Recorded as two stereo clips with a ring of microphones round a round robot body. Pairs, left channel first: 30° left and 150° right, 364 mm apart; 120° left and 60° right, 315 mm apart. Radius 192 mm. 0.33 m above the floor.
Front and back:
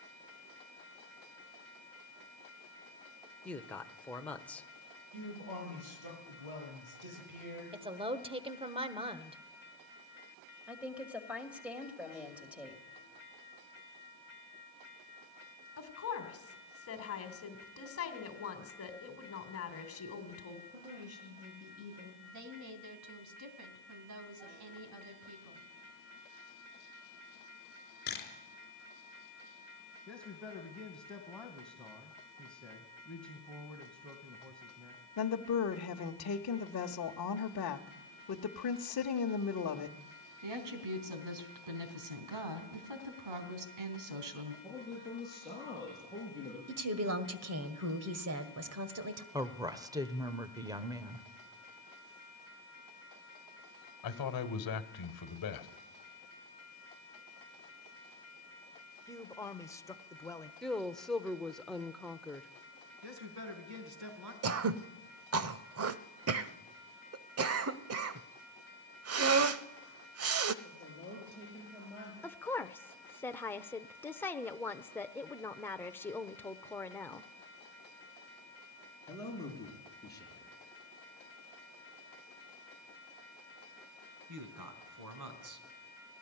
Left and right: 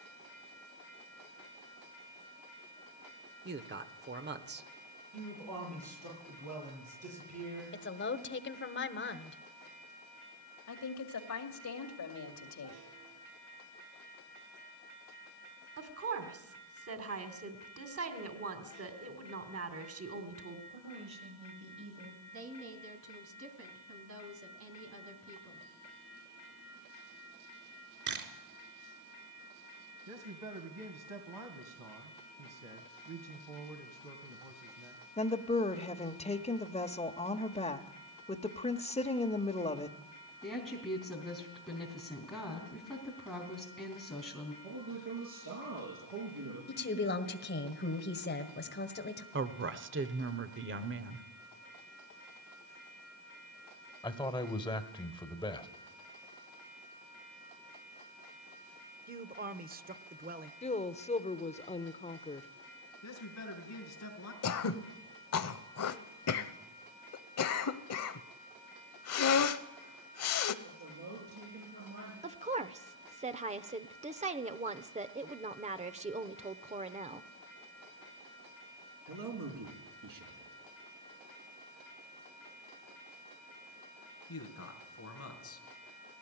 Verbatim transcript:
You've got four months. You've armies struck the dwellings, disappeared. It's a load taken from my mind. I think it's a fine stand for a man to take. Of course, said Hyacinth, deciding at once that it would not matter if she only told. Corporation would be even. They made their tombs different from those of any other people. Guess we'd better begin to step lively, Star, he said, reaching forward and stroking the horse's neck. Then the bird, having taken the vessel on her back, with the prince sitting in the middle of it. The attributes of this beneficent god reflect the progress and the social. Ordered from the stars, the whole universe. He too belonged to Cain, who, he said, was constantly t- Arrested, murmured the young man. I thought I was acting for the best. Cube armies struck the dwelling. Still, Silver was unconquered. Guess we'd better begin to step lively. Of course, said Hyacinth, deciding at once that it would not matter if she only told Coronel. Hello, Moogie, he shouted. You've got four months.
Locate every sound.
3.5 s a man speaking: 55° right, 1.1 m
5.1 s a man speaking: 110° right, 9.5 m
7.7 s a woman speaking: 145° left, 1.1 m
10.7 s a woman speaking: 125° left, 2 m
15.8 s a woman speaking: 20° right, 2.5 m
20.7 s a woman speaking: 80° right, 9.5 m
22.3 s a woman speaking: 110° right, 3 m
28.1 s a camera shutter: 35° right, 3.5 m
30.1 s a man speaking: 60° right, 2.5 m
35.2 s a woman speaking: 55° left, 1.2 m
40.4 s a woman speaking: 150° right, 3.5 m
44.6 s a man speaking: 60° right, 6 m
46.7 s a woman speaking: 170° left, 1.7 m
49.3 s a woman speaking: 75° right, 1.2 m
54.0 s a man speaking: 45° left, 1.5 m
59.1 s a man speaking: 45° right, 1.1 m
60.6 s a woman speaking: 115° left, 0.9 m
63.0 s a man speaking: 170° left, 4.5 m
64.4 s throat clearing: 160° left, 0.8 m
70.6 s a woman speaking: 55° right, 7 m
72.2 s a woman speaking: 45° right, 0.8 m
79.1 s a man speaking: 50° right, 4.5 m
84.3 s a man speaking: 175° left, 3.5 m